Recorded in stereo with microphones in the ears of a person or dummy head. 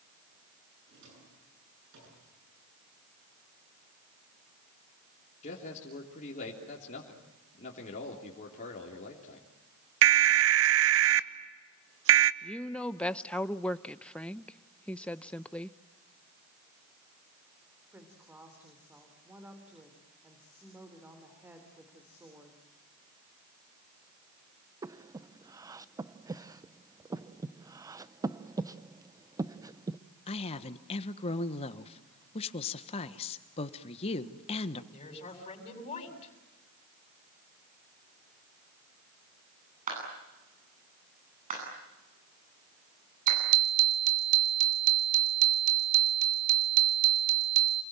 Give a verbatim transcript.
Jeff has to work pretty late, but that's nothing. Nothing at all if you've worked hard all your lifetime. You know best how to work it, Frank, he said simply. Prince crossed himself, went up to it, and smote it on the head with his sword. I have an ever-growing loaf, which will suffice both for you and... There's our friend in white.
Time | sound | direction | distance
0.9 | a drawer | 75° right (ahead or behind) | 9.5 m
5.4 | a man speaking | 45° left (ahead or behind) | 3.5 m
10.0 | an alarm | 70° right (ahead or behind) | 0.9 m
12.4 | a woman speaking | 10° left (ahead or behind) | 0.7 m
17.9 | a woman speaking | 20° right (ahead or behind) | 3.5 m
24.8 | breathing | 20° right (ahead or behind) | 0.6 m
30.3 | a woman speaking | 35° left (ahead or behind) | 1.3 m
34.9 | a man speaking | 35° left (ahead or behind) | 7 m
39.9 | a clap | 45° right (ahead or behind) | 9.5 m
43.3 | a bicycle bell | 45° right (ahead or behind) | 3 m